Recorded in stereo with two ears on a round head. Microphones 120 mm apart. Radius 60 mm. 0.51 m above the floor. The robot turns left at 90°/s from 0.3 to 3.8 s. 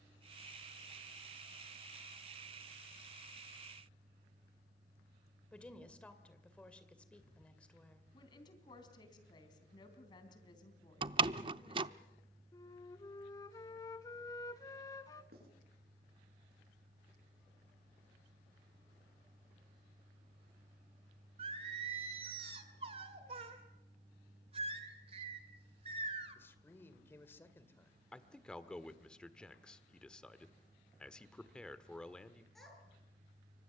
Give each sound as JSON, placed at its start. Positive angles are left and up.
{"t": 5.5, "sound": "a woman speaking", "side_deg": 10, "distance_m": 2.5}
{"t": 8.1, "sound": "a woman speaking", "side_deg": 30, "distance_m": 4.0}
{"t": 11.0, "sound": "a door slam", "side_deg": -40, "distance_m": 0.6}
{"t": 12.5, "sound": "a flute", "side_deg": 25, "distance_m": 1.1}
{"t": 15.3, "sound": "writing", "side_deg": -80, "distance_m": 8.0}
{"t": 21.4, "sound": "singing", "side_deg": -45, "distance_m": 2.5}
{"t": 26.4, "sound": "a man speaking", "side_deg": 15, "distance_m": 2.0}
{"t": 28.1, "sound": "a man speaking", "side_deg": 5, "distance_m": 1.3}
{"t": 32.5, "sound": "a child speaking", "side_deg": 0, "distance_m": 7.5}